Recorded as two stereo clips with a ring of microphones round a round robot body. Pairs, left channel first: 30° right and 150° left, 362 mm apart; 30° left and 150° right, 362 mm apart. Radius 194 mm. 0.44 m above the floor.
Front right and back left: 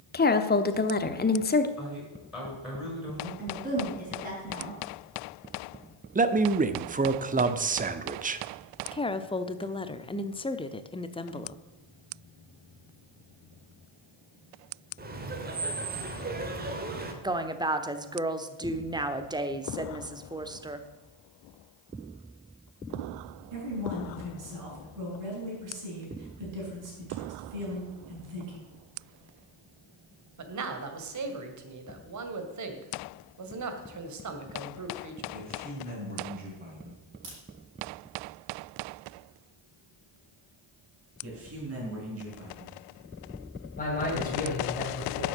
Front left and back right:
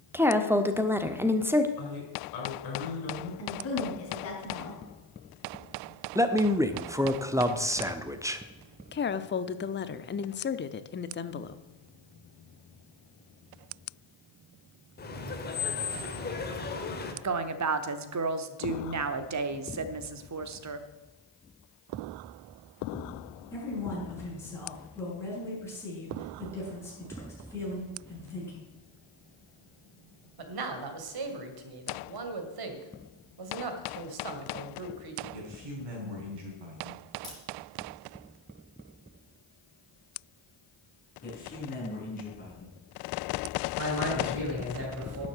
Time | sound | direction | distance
0.1 | a woman speaking | 70° right | 1.1 m
1.8 | a man speaking | 60° left | 6.5 m
3.4 | a woman speaking | 80° left | 5.5 m
6.2 | a man speaking | 145° left | 0.8 m
8.9 | a woman speaking | 30° left | 0.9 m
15.0 | laughter | 90° left | 2.5 m
17.2 | a woman speaking | 135° right | 1.1 m
23.5 | a man speaking | 115° left | 6.5 m
30.4 | a man speaking | 170° right | 2 m
35.3 | a man speaking | 145° right | 5 m
37.2 | a crack | 110° left | 7 m
41.2 | a man speaking | 100° left | 6 m
43.8 | a man speaking | 95° right | 3.5 m